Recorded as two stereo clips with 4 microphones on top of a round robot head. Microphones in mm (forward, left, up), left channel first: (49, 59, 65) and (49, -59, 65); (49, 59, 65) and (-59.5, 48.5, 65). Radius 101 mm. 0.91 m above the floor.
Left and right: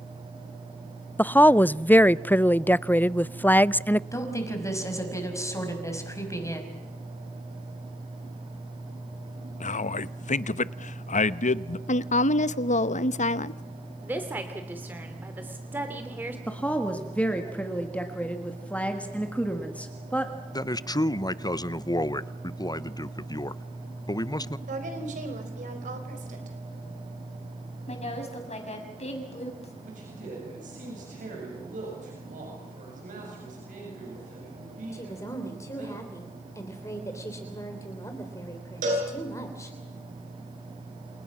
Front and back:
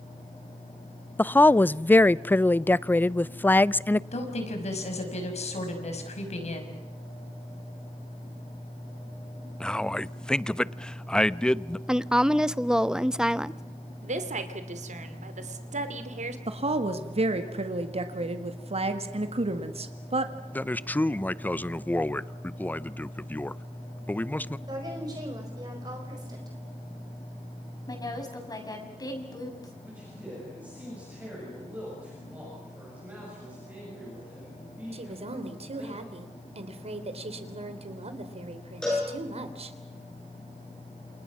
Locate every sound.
1.2 s a woman speaking: 45° left, 0.5 m
4.1 s a woman speaking: 25° left, 5.5 m
9.6 s a man speaking: 90° left, 0.8 m
11.9 s a woman speaking: 100° left, 0.8 m
14.0 s a woman speaking: 170° right, 2.5 m
16.5 s a woman speaking: 170° left, 1.8 m
20.5 s a man speaking: 70° left, 0.9 m
24.7 s a woman speaking: 115° right, 4.5 m
27.9 s a woman speaking: 60° left, 7 m
29.8 s a man speaking: 95° right, 7.5 m
34.9 s a woman speaking: 160° left, 3.5 m
38.8 s a cowbell: 80° right, 8.5 m